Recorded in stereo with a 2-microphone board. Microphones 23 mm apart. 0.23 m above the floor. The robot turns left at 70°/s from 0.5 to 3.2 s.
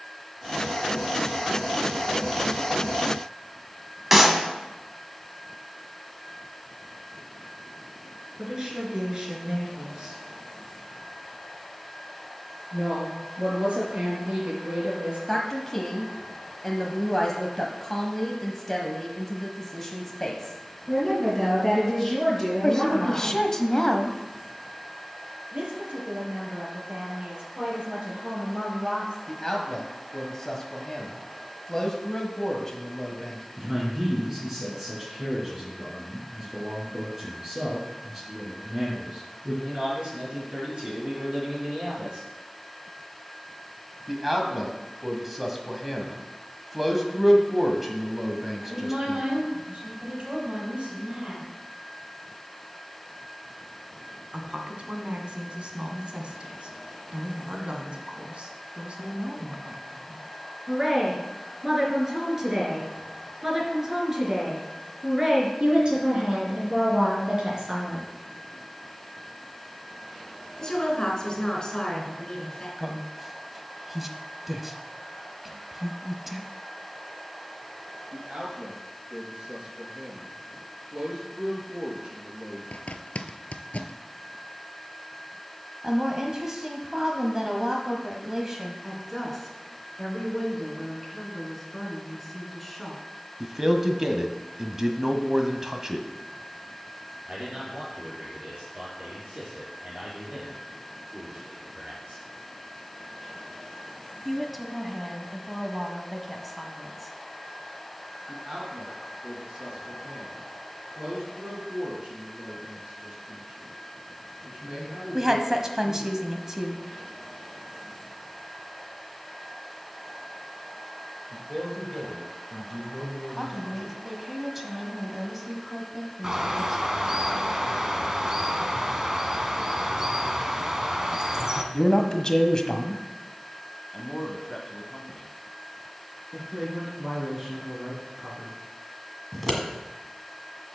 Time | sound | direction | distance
4.1 | a clap | 10° right (ahead or behind) | 1.4 m
8.4 | a woman speaking | 30° right (ahead or behind) | 3.5 m
12.7 | a woman speaking | 50° right (ahead or behind) | 4.5 m
15.3 | a woman speaking | 10° left (ahead or behind) | 1.0 m
20.9 | a woman speaking | 10° right (ahead or behind) | 4 m
22.6 | a woman speaking | 25° left (ahead or behind) | 1.0 m
25.5 | a woman speaking | 50° right (ahead or behind) | 4.5 m
29.3 | a man speaking | 20° left (ahead or behind) | 1.4 m
33.6 | a man speaking | 15° right (ahead or behind) | 3 m
39.6 | a man speaking | 40° right (ahead or behind) | 4 m
44.1 | a man speaking | 5° right (ahead or behind) | 1.7 m
48.6 | a woman speaking | 45° right (ahead or behind) | 4.5 m
54.3 | a woman speaking | 50° right (ahead or behind) | 1.9 m
60.7 | a woman speaking | 20° right (ahead or behind) | 3 m
65.6 | a woman speaking | 40° right (ahead or behind) | 3.5 m
70.6 | a woman speaking | 30° left (ahead or behind) | 3 m
72.8 | a man speaking | 5° right (ahead or behind) | 1.0 m
78.1 | a man speaking | 45° right (ahead or behind) | 3.5 m
82.7 | a zipper | 80° left | 0.7 m
85.8 | a woman speaking | 25° right (ahead or behind) | 1.1 m
88.8 | a woman speaking | centre (ahead or behind) | 3 m
93.4 | a man speaking | 20° right (ahead or behind) | 1.1 m
97.3 | a man speaking | 60° right (ahead or behind) | 4 m
104.2 | a woman speaking | centre (ahead or behind) | 1.3 m
108.3 | a man speaking | 50° right (ahead or behind) | 3.5 m
115.1 | a woman speaking | 20° right (ahead or behind) | 1.1 m
121.3 | a man speaking | centre (ahead or behind) | 2.5 m
123.4 | a woman speaking | 10° right (ahead or behind) | 1.4 m
126.2 | a bird | 25° right (ahead or behind) | 1.1 m
131.7 | a man speaking | 30° left (ahead or behind) | 1.1 m
133.9 | a man speaking | 15° left (ahead or behind) | 1.2 m
136.3 | a man speaking | 5° right (ahead or behind) | 3 m
139.3 | scissors | 5° right (ahead or behind) | 1.6 m